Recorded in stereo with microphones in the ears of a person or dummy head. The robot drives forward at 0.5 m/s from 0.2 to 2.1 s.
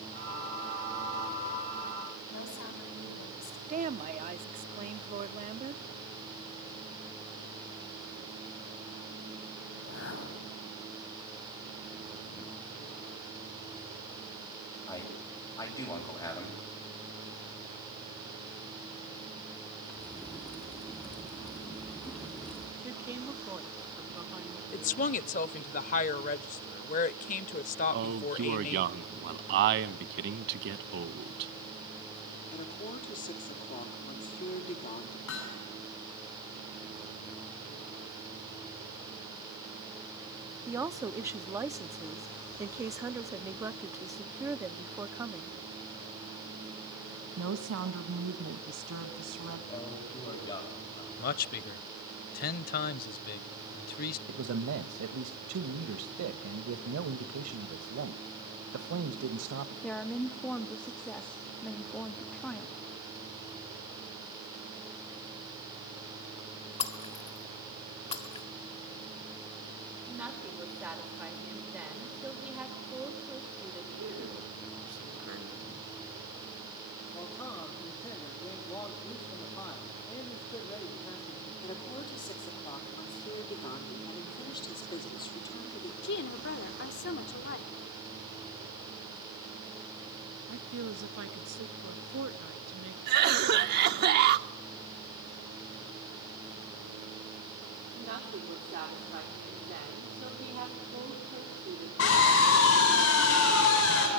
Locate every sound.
2.3 s a woman speaking: 75° left (ahead or behind), 6.5 m
3.7 s a woman speaking: 35° right (ahead or behind), 0.9 m
9.7 s a whoosh: 70° left (ahead or behind), 9 m
14.9 s a man speaking: 20° left (ahead or behind), 8 m
19.9 s a crack: 5° left (ahead or behind), 1.6 m
22.8 s a woman speaking: 15° right (ahead or behind), 1.6 m
24.7 s a woman speaking: 40° left (ahead or behind), 0.5 m
27.9 s a man speaking: 60° right (ahead or behind), 0.8 m
32.5 s a woman speaking: 40° left (ahead or behind), 2.5 m
35.3 s hammering: 75° left (ahead or behind), 9 m
40.7 s a woman speaking: 15° right (ahead or behind), 1.0 m
47.4 s a woman speaking: 80° right, 1.5 m
49.7 s a man speaking: 25° left (ahead or behind), 6 m
51.2 s a man speaking: 50° left (ahead or behind), 0.6 m
54.3 s a man speaking: 85° right, 1.4 m
59.8 s a woman speaking: 5° left (ahead or behind), 1.3 m
66.8 s breaking glass: 30° left (ahead or behind), 1.8 m
70.1 s a woman speaking: 10° right (ahead or behind), 4 m
73.9 s a man speaking: 85° right, 5.5 m
77.1 s a man speaking: 20° left (ahead or behind), 3 m
81.6 s a woman speaking: 25° left (ahead or behind), 4.5 m
86.0 s a woman speaking: 60° left (ahead or behind), 1.6 m
90.5 s a woman speaking: 75° right (ahead or behind), 1.6 m
93.1 s a cough: 50° right (ahead or behind), 1.5 m
97.9 s a woman speaking: 50° right (ahead or behind), 4.5 m
102.0 s a scream: 75° left (ahead or behind), 6.5 m